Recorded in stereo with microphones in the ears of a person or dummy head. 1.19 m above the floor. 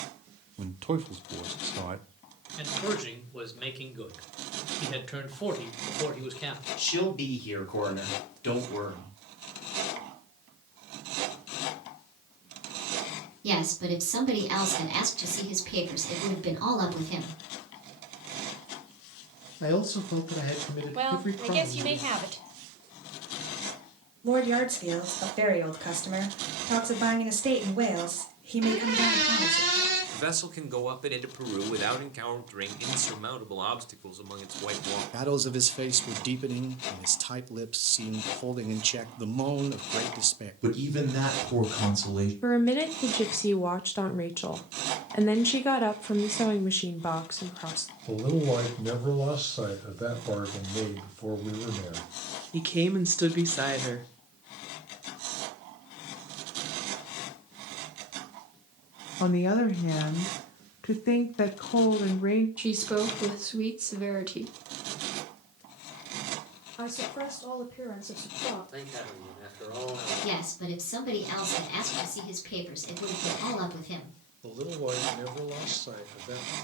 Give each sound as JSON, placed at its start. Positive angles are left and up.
{"t": 0.6, "sound": "a man speaking", "side_deg": -30, "distance_m": 0.6}
{"t": 2.6, "sound": "a man speaking", "side_deg": 0, "distance_m": 1.7}
{"t": 6.8, "sound": "a man speaking", "side_deg": 60, "distance_m": 2.5}
{"t": 13.4, "sound": "a woman speaking", "side_deg": -70, "distance_m": 2.5}
{"t": 19.6, "sound": "a man speaking", "side_deg": 70, "distance_m": 1.0}
{"t": 20.9, "sound": "a woman speaking", "side_deg": -30, "distance_m": 0.9}
{"t": 24.2, "sound": "a woman speaking", "side_deg": -30, "distance_m": 1.7}
{"t": 28.6, "sound": "a squeak", "side_deg": -60, "distance_m": 2.0}
{"t": 30.1, "sound": "a man speaking", "side_deg": -70, "distance_m": 0.9}
{"t": 35.1, "sound": "a man speaking", "side_deg": -30, "distance_m": 0.5}
{"t": 40.6, "sound": "a man speaking", "side_deg": -75, "distance_m": 2.0}
{"t": 42.4, "sound": "a woman speaking", "side_deg": 15, "distance_m": 0.6}
{"t": 48.1, "sound": "a man speaking", "side_deg": -5, "distance_m": 1.0}
{"t": 52.5, "sound": "a woman speaking", "side_deg": -10, "distance_m": 0.8}
{"t": 59.2, "sound": "a woman speaking", "side_deg": 55, "distance_m": 0.5}
{"t": 62.6, "sound": "a woman speaking", "side_deg": -5, "distance_m": 1.0}
{"t": 66.8, "sound": "a woman speaking", "side_deg": 15, "distance_m": 0.9}
{"t": 68.7, "sound": "a man speaking", "side_deg": 0, "distance_m": 4.0}
{"t": 70.2, "sound": "a woman speaking", "side_deg": 55, "distance_m": 2.0}
{"t": 74.4, "sound": "a man speaking", "side_deg": -40, "distance_m": 1.0}